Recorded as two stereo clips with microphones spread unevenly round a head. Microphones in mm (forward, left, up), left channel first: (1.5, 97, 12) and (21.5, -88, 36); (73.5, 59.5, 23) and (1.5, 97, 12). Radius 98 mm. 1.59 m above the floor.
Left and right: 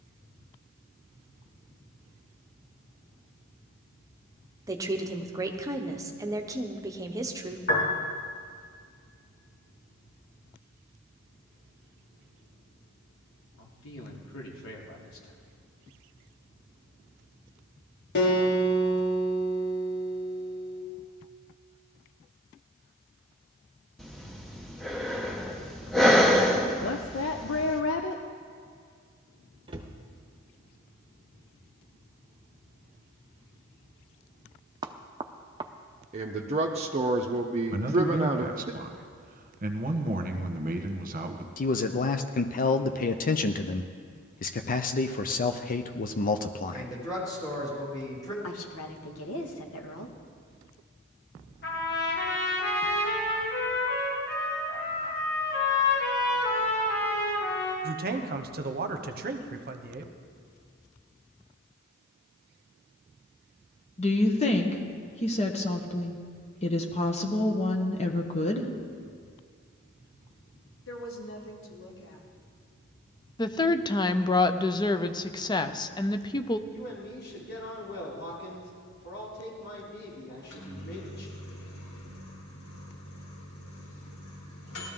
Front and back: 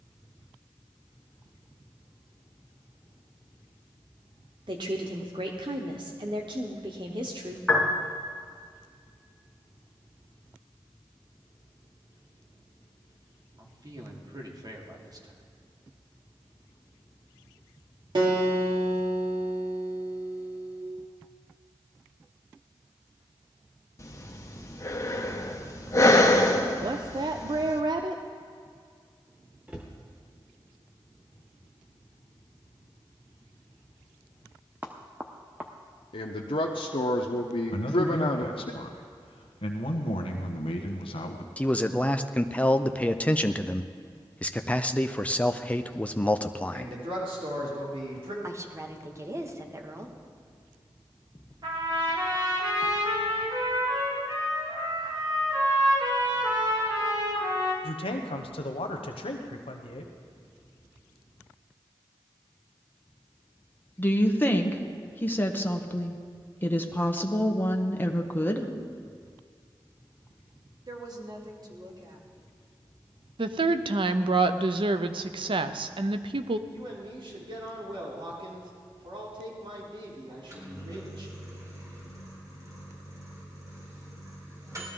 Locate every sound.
4.7 s a woman speaking: 160° right, 1.0 m
7.7 s a piano: 50° left, 3 m
13.6 s a man speaking: 115° left, 3 m
18.1 s a guitar: 130° left, 3.5 m
24.0 s breathing: straight ahead, 1.2 m
26.8 s a woman speaking: 120° left, 0.7 m
29.7 s a cupboard door: 125° right, 0.9 m
34.8 s knocking: 125° right, 0.5 m
36.1 s a man speaking: 30° right, 0.8 m
37.7 s a man speaking: 40° right, 1.3 m
41.6 s a man speaking: 50° left, 0.6 m
46.7 s a man speaking: 170° left, 3 m
48.4 s a woman speaking: 100° left, 1.9 m
51.6 s a trumpet: 130° left, 3 m
57.8 s a man speaking: 40° right, 1.1 m
64.0 s a woman speaking: 35° left, 1.1 m
70.9 s a woman speaking: 120° left, 3 m
73.4 s a woman speaking: 165° left, 0.6 m
76.7 s a man speaking: 135° left, 3.5 m
80.3 s a microwave: 105° left, 4.5 m